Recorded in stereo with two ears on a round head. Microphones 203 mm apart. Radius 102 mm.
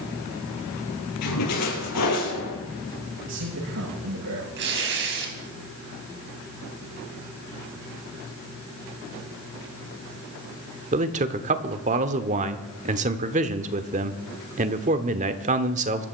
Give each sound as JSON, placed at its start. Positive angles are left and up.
{"t": 1.2, "sound": "a splash", "side_deg": 80, "distance_m": 5.5}
{"t": 3.2, "sound": "a man speaking", "side_deg": -85, "distance_m": 9.5}
{"t": 4.6, "sound": "tearing paper", "side_deg": -50, "distance_m": 3.5}
{"t": 10.9, "sound": "a man speaking", "side_deg": -30, "distance_m": 1.2}